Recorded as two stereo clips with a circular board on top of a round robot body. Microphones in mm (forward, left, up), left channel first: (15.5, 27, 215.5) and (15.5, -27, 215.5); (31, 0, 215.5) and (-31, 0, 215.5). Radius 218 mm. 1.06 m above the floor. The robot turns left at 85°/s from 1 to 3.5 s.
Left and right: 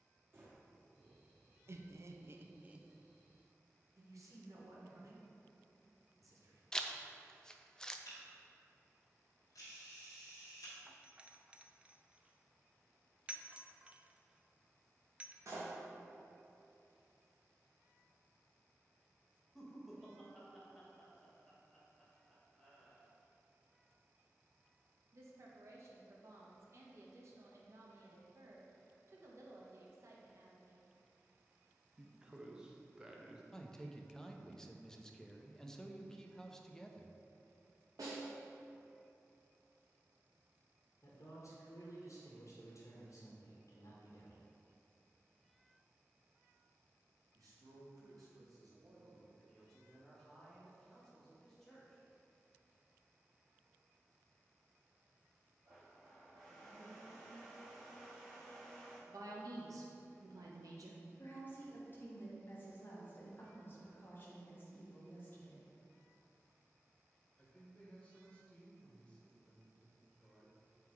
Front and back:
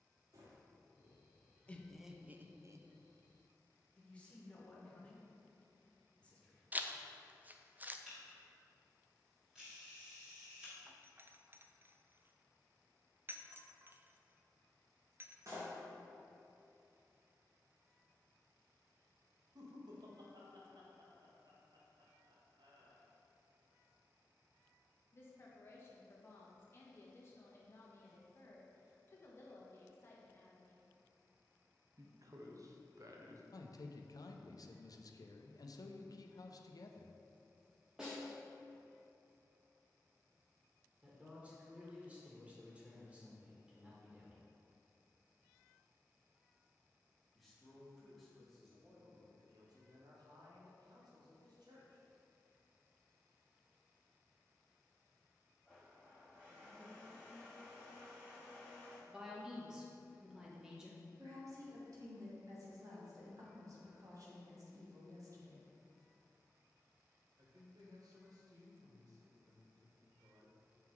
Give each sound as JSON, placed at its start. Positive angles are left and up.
{"t": 0.3, "sound": "breathing", "azimuth_deg": -150, "distance_m": 1.0}
{"t": 1.7, "sound": "laughter", "azimuth_deg": -65, "distance_m": 0.8}
{"t": 4.0, "sound": "a man speaking", "azimuth_deg": -70, "distance_m": 1.7}
{"t": 6.7, "sound": "a zipper", "azimuth_deg": 155, "distance_m": 0.7}
{"t": 8.1, "sound": "a camera shutter", "azimuth_deg": 100, "distance_m": 1.3}
{"t": 10.9, "sound": "a doorbell", "azimuth_deg": -150, "distance_m": 0.7}
{"t": 15.4, "sound": "a door slam", "azimuth_deg": -130, "distance_m": 0.6}
{"t": 19.6, "sound": "laughter", "azimuth_deg": 180, "distance_m": 1.5}
{"t": 25.1, "sound": "a woman speaking", "azimuth_deg": -55, "distance_m": 1.3}
{"t": 32.0, "sound": "a man speaking", "azimuth_deg": -165, "distance_m": 1.1}
{"t": 33.5, "sound": "a man speaking", "azimuth_deg": 10, "distance_m": 0.8}
{"t": 38.0, "sound": "a snare drum", "azimuth_deg": -100, "distance_m": 0.7}
{"t": 41.0, "sound": "a man speaking", "azimuth_deg": 110, "distance_m": 1.5}
{"t": 47.3, "sound": "a man speaking", "azimuth_deg": -85, "distance_m": 1.9}
{"t": 49.4, "sound": "a man speaking", "azimuth_deg": 170, "distance_m": 1.6}
{"t": 55.6, "sound": "a blender", "azimuth_deg": -110, "distance_m": 0.5}
{"t": 59.1, "sound": "a woman speaking", "azimuth_deg": -100, "distance_m": 1.2}
{"t": 61.2, "sound": "a woman speaking", "azimuth_deg": 145, "distance_m": 1.7}
{"t": 67.4, "sound": "a man speaking", "azimuth_deg": 160, "distance_m": 1.9}